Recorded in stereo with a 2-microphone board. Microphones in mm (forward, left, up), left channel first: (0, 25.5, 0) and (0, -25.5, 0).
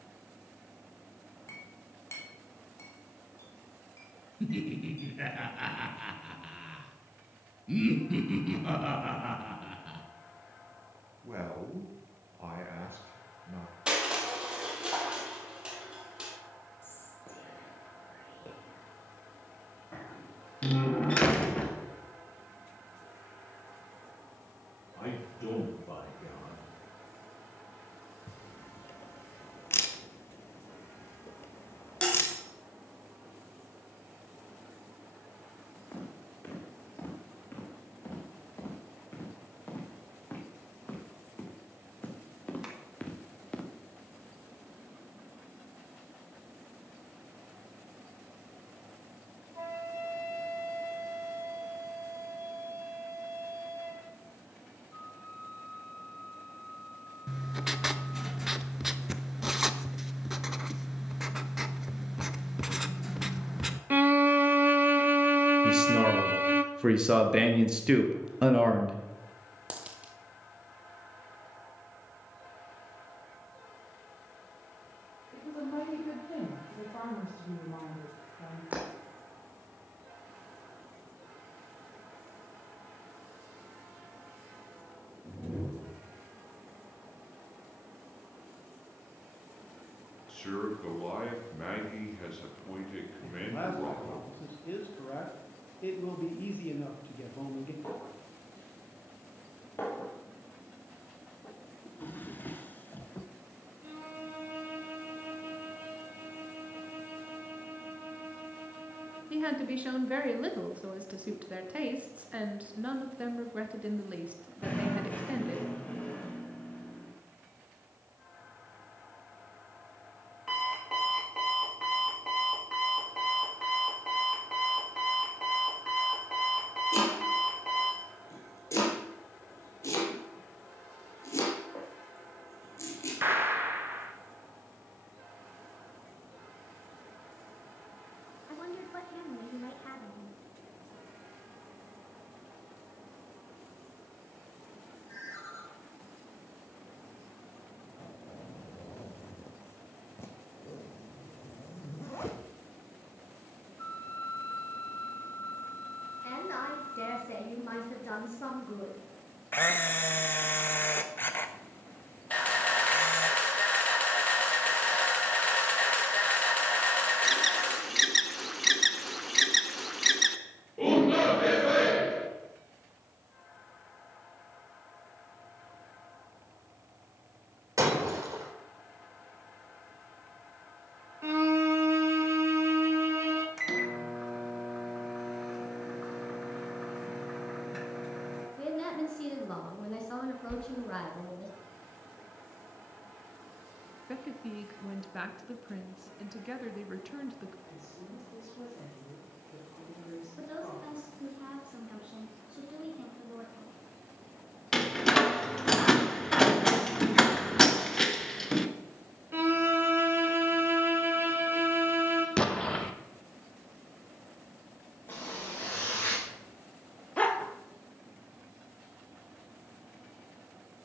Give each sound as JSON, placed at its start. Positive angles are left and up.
{"t": 1.5, "sound": "a clink", "side_deg": 60, "distance_m": 3.0}
{"t": 4.4, "sound": "laughter", "side_deg": -15, "distance_m": 2.0}
{"t": 11.2, "sound": "a man speaking", "side_deg": -50, "distance_m": 3.0}
{"t": 13.9, "sound": "crushing", "side_deg": -20, "distance_m": 3.0}
{"t": 16.8, "sound": "whispering", "side_deg": 45, "distance_m": 4.5}
{"t": 20.6, "sound": "a door slam", "side_deg": 25, "distance_m": 1.9}
{"t": 25.0, "sound": "a man speaking", "side_deg": 70, "distance_m": 5.5}
{"t": 28.3, "sound": "a camera shutter", "side_deg": 50, "distance_m": 1.0}
{"t": 32.0, "sound": "cutlery clinking", "side_deg": 20, "distance_m": 2.5}
{"t": 35.9, "sound": "footsteps", "side_deg": 45, "distance_m": 6.0}
{"t": 42.6, "sound": "tapping", "side_deg": -10, "distance_m": 2.0}
{"t": 49.5, "sound": "a flute", "side_deg": -65, "distance_m": 2.5}
{"t": 54.9, "sound": "a flute", "side_deg": 40, "distance_m": 4.0}
{"t": 57.3, "sound": "writing", "side_deg": -5, "distance_m": 0.6}
{"t": 63.9, "sound": "a violin", "side_deg": -40, "distance_m": 0.5}
{"t": 65.6, "sound": "a man speaking", "side_deg": -15, "distance_m": 1.8}
{"t": 69.7, "sound": "a dropped coin", "side_deg": -25, "distance_m": 1.7}
{"t": 75.3, "sound": "a woman speaking", "side_deg": 55, "distance_m": 4.0}
{"t": 78.7, "sound": "breaking glass", "side_deg": -30, "distance_m": 3.5}
{"t": 85.2, "sound": "a whoosh", "side_deg": -15, "distance_m": 5.0}
{"t": 90.3, "sound": "a man speaking", "side_deg": 10, "distance_m": 3.0}
{"t": 93.2, "sound": "a man speaking", "side_deg": 35, "distance_m": 2.5}
{"t": 97.8, "sound": "a clink", "side_deg": 45, "distance_m": 3.0}
{"t": 101.8, "sound": "a drawer", "side_deg": 35, "distance_m": 1.0}
{"t": 103.8, "sound": "a violin", "side_deg": -40, "distance_m": 2.5}
{"t": 109.3, "sound": "a woman speaking", "side_deg": -25, "distance_m": 1.6}
{"t": 114.6, "sound": "knocking", "side_deg": 25, "distance_m": 2.0}
{"t": 120.5, "sound": "an alarm clock", "side_deg": -5, "distance_m": 5.0}
{"t": 126.9, "sound": "chopping", "side_deg": 65, "distance_m": 3.0}
{"t": 133.2, "sound": "a gunshot", "side_deg": -45, "distance_m": 1.3}
{"t": 138.5, "sound": "a woman speaking", "side_deg": 40, "distance_m": 1.4}
{"t": 145.1, "sound": "a ringtone", "side_deg": 75, "distance_m": 5.0}
{"t": 148.0, "sound": "a zipper", "side_deg": 50, "distance_m": 1.7}
{"t": 153.8, "sound": "a flute", "side_deg": 45, "distance_m": 1.1}
{"t": 156.2, "sound": "a woman speaking", "side_deg": 50, "distance_m": 2.5}
{"t": 159.5, "sound": "a camera shutter", "side_deg": 40, "distance_m": 0.7}
{"t": 162.3, "sound": "a camera shutter", "side_deg": 30, "distance_m": 2.5}
{"t": 167.2, "sound": "an alarm", "side_deg": 0, "distance_m": 0.7}
{"t": 170.8, "sound": "a shout", "side_deg": 10, "distance_m": 1.7}
{"t": 177.8, "sound": "breaking glass", "side_deg": -85, "distance_m": 4.5}
{"t": 181.2, "sound": "a violin", "side_deg": -60, "distance_m": 1.1}
{"t": 183.6, "sound": "a microwave", "side_deg": -5, "distance_m": 1.6}
{"t": 188.6, "sound": "a woman speaking", "side_deg": 15, "distance_m": 1.6}
{"t": 190.5, "sound": "a whoosh", "side_deg": -30, "distance_m": 0.8}
{"t": 194.1, "sound": "a woman speaking", "side_deg": -5, "distance_m": 1.2}
{"t": 197.7, "sound": "a woman speaking", "side_deg": 80, "distance_m": 6.0}
{"t": 200.4, "sound": "a woman speaking", "side_deg": -25, "distance_m": 1.8}
{"t": 204.7, "sound": "a door slam", "side_deg": 10, "distance_m": 1.0}
{"t": 209.3, "sound": "a violin", "side_deg": -45, "distance_m": 1.3}
{"t": 212.4, "sound": "an explosion", "side_deg": 15, "distance_m": 1.1}
{"t": 215.1, "sound": "a zipper", "side_deg": 40, "distance_m": 5.0}
{"t": 217.2, "sound": "a dog barking", "side_deg": 25, "distance_m": 1.1}